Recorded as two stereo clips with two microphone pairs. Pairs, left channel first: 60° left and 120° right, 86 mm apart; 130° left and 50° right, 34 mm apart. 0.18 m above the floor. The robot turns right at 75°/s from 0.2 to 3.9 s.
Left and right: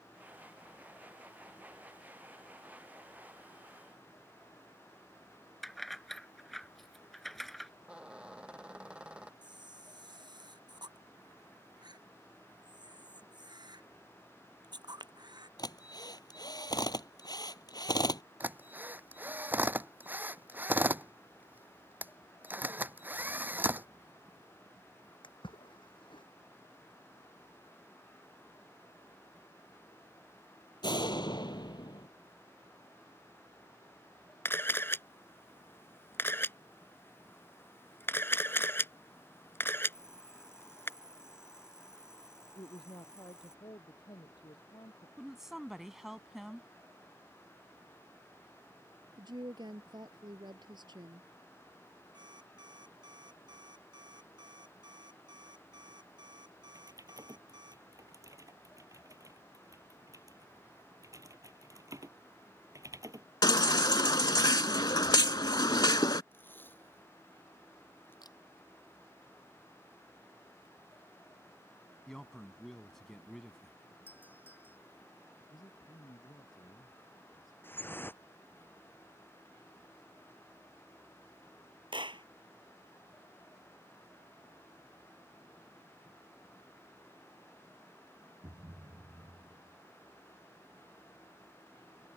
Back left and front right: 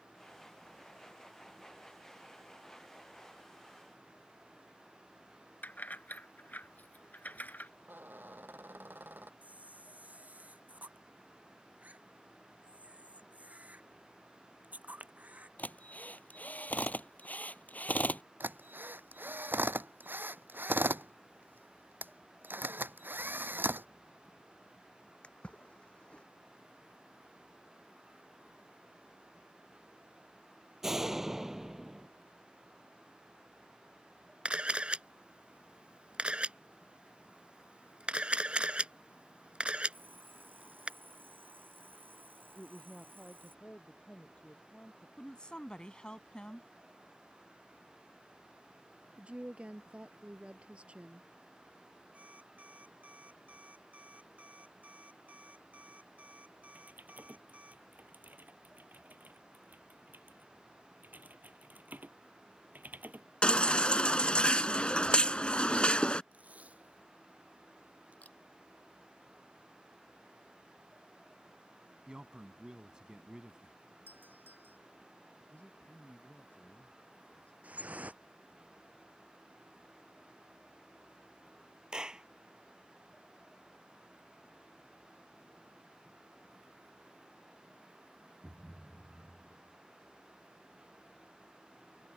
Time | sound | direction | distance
5.6 | keys jangling | 150° left | ?
7.9 | a squeak | 45° right | ?
9.4 | a camera shutter | 90° right | ?
15.6 | a drill | 95° left | ?
18.4 | a drill | 50° right | ?
25.2 | a splash | 80° left | ?
30.8 | a door slam | 30° left | ?
34.5 | a camera shutter | straight ahead | ?
39.9 | an alarm clock | 40° right | ?
42.5 | a woman speaking | 80° left | ?
45.2 | a woman speaking | 160° left | ?
49.2 | a woman speaking | 100° right | ?
52.1 | an alarm clock | 90° right | ?
56.8 | typing on a keyboard | 75° right | ?
63.4 | a baby crying | 80° left | ?
66.3 | tape being pulled | 5° right | ?
68.2 | a camera shutter | 95° left | ?
72.1 | a man speaking | 25° right | ?
74.1 | a doorbell | 50° right | ?
75.5 | a man speaking | 90° left | ?
77.6 | dripping | 5° right | ?
81.9 | a clap | 115° right | ?
88.4 | a thud | 100° right | ?